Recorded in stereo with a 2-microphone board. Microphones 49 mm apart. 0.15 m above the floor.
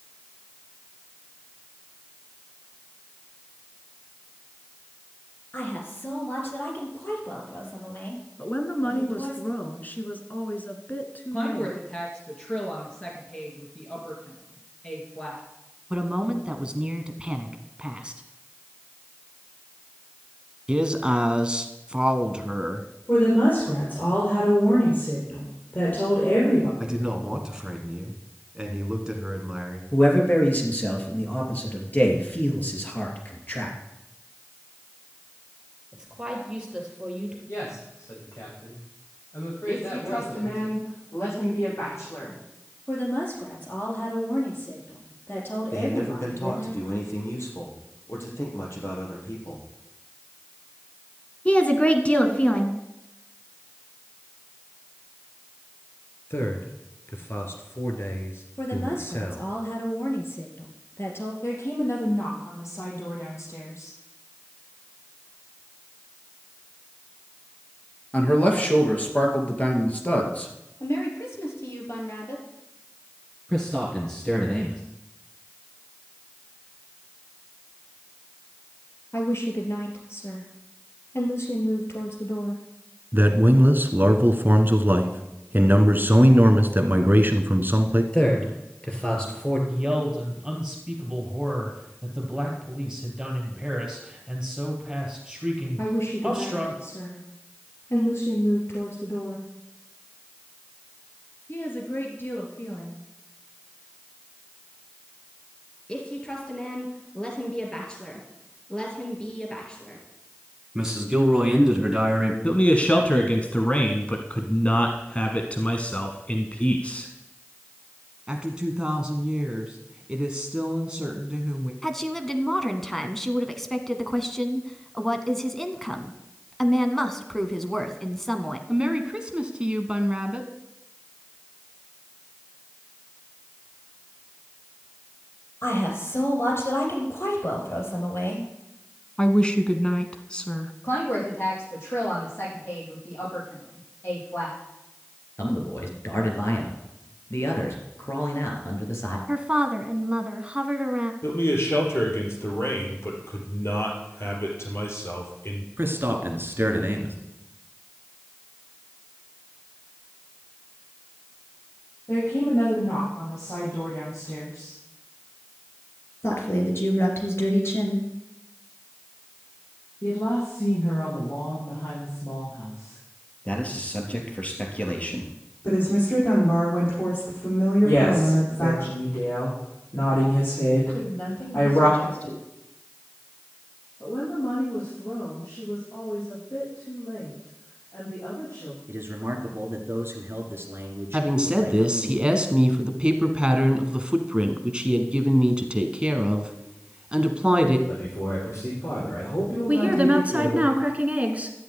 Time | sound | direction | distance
5.5 | a woman speaking | 45° left (ahead or behind) | 3 m
8.4 | a woman speaking | 35° left (ahead or behind) | 1.5 m
11.3 | a woman speaking | 30° left (ahead or behind) | 2.5 m
15.9 | a man speaking | 20° right (ahead or behind) | 1.2 m
20.7 | a man speaking | 20° right (ahead or behind) | 1.0 m
23.1 | a woman speaking | 35° left (ahead or behind) | 4.5 m
26.8 | a man speaking | 10° right (ahead or behind) | 2 m
29.9 | a man speaking | 35° left (ahead or behind) | 3 m
35.9 | a woman speaking | 15° right (ahead or behind) | 3 m
37.5 | a man speaking | 75° left (ahead or behind) | 7 m
39.7 | a woman speaking | 70° left (ahead or behind) | 8.5 m
42.9 | a woman speaking | 45° left (ahead or behind) | 4.5 m
45.7 | a man speaking | 60° left (ahead or behind) | 3.5 m
51.5 | a woman speaking | 25° left (ahead or behind) | 1.4 m
56.3 | a man speaking | 55° left (ahead or behind) | 2.5 m
58.6 | a woman speaking | 60° left (ahead or behind) | 3 m
61.4 | a woman speaking | 75° left (ahead or behind) | 4.5 m
68.1 | a man speaking | 30° left (ahead or behind) | 2.5 m
70.8 | a woman speaking | 60° left (ahead or behind) | 3.5 m
73.5 | a man speaking | 10° left (ahead or behind) | 2.5 m
79.1 | a woman speaking | 65° left (ahead or behind) | 3 m
83.1 | a man speaking | 45° right (ahead or behind) | 1.4 m
88.1 | a man speaking | 20° left (ahead or behind) | 3 m
89.7 | a man speaking | 15° right (ahead or behind) | 3 m
95.8 | a woman speaking | 65° left (ahead or behind) | 2.5 m
101.5 | a woman speaking | 45° left (ahead or behind) | 3 m
105.9 | a woman speaking | 20° left (ahead or behind) | 3 m
110.8 | a man speaking | 10° right (ahead or behind) | 1.8 m
112.4 | a man speaking | 25° left (ahead or behind) | 1.2 m
118.3 | a woman speaking | 15° right (ahead or behind) | 1.1 m
121.8 | a woman speaking | 5° left (ahead or behind) | 1.1 m
128.7 | a woman speaking | 20° right (ahead or behind) | 1.1 m
135.6 | a woman speaking | 65° left (ahead or behind) | 3.5 m
139.2 | a woman speaking | 20° left (ahead or behind) | 1.2 m
140.8 | a woman speaking | 55° left (ahead or behind) | 6 m
145.4 | a man speaking | 65° left (ahead or behind) | 2.5 m
149.3 | a woman speaking | 20° right (ahead or behind) | 1.1 m
151.2 | a man speaking | 65° left (ahead or behind) | 4 m
155.8 | a man speaking | 50° right (ahead or behind) | 2.0 m
162.1 | a woman speaking | 75° left (ahead or behind) | 7 m
166.2 | a woman speaking | 60° left (ahead or behind) | 3 m
170.0 | a woman speaking | 65° left (ahead or behind) | 6.5 m
173.4 | a man speaking | 30° left (ahead or behind) | 3 m
175.6 | a woman speaking | 50° left (ahead or behind) | 8 m
177.8 | a woman speaking | 55° left (ahead or behind) | 8.5 m
180.9 | a woman speaking | 35° left (ahead or behind) | 5 m
184.0 | a woman speaking | 55° left (ahead or behind) | 6 m
188.9 | a man speaking | 55° right (ahead or behind) | 2 m
191.1 | a woman speaking | 20° right (ahead or behind) | 1.3 m
197.9 | a man speaking | 75° left (ahead or behind) | 5.5 m
199.7 | a woman speaking | 25° right (ahead or behind) | 1.6 m